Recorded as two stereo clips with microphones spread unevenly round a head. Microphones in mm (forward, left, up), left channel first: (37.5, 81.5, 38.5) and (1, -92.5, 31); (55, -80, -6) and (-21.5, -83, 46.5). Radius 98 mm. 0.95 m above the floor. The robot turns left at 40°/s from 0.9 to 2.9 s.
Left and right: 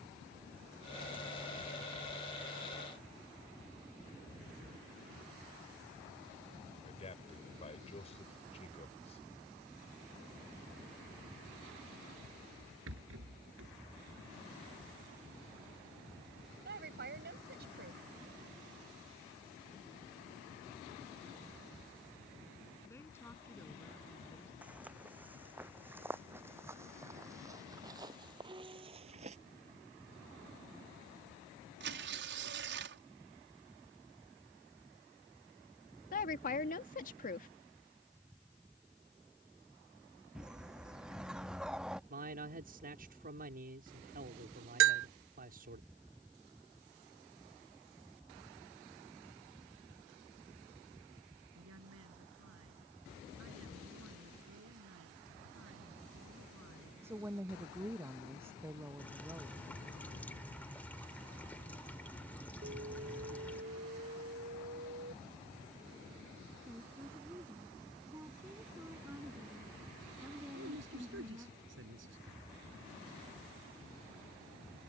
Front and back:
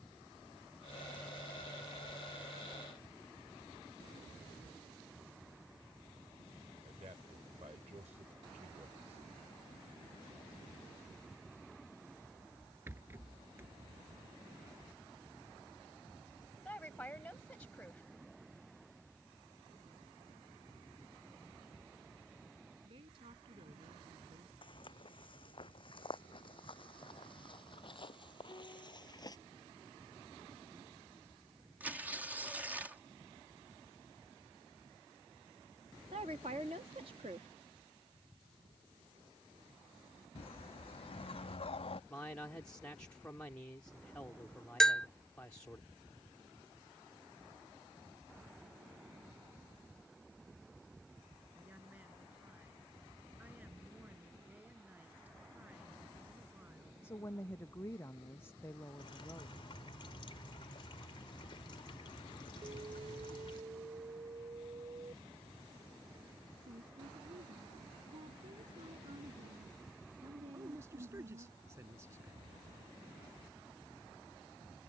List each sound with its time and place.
6.8 s a man speaking: 135° left
12.9 s a rattle: 120° right
16.6 s a woman speaking: 70° right
22.9 s a woman speaking: 155° left
24.6 s footsteps: 20° right; by 29.4 s 60° right
28.5 s a piano: 30° right
31.8 s tearing paper: 95° right
36.1 s a woman speaking: 125° left
40.4 s a whoosh: 15° right
42.1 s a man speaking: 65° right
44.8 s a bell: 85° right
51.5 s a woman speaking: 110° right
57.0 s a woman speaking: 25° right
59.0 s dripping: 5° right
62.6 s an alarm: 145° right
66.7 s a woman speaking: straight behind
70.5 s a man speaking: 125° right